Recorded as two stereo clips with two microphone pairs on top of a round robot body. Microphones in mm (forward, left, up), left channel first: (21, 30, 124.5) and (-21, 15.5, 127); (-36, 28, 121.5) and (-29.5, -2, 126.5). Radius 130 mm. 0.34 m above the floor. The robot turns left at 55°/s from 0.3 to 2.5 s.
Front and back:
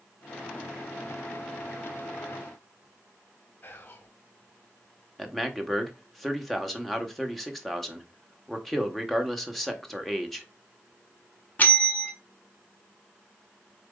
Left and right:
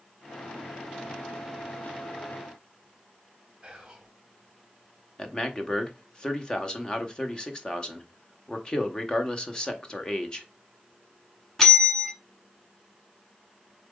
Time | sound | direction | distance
3.6 | whispering | 10° right | 3.5 m
5.2 | a man speaking | 100° left | 1.7 m
11.6 | a bell | 40° left | 1.9 m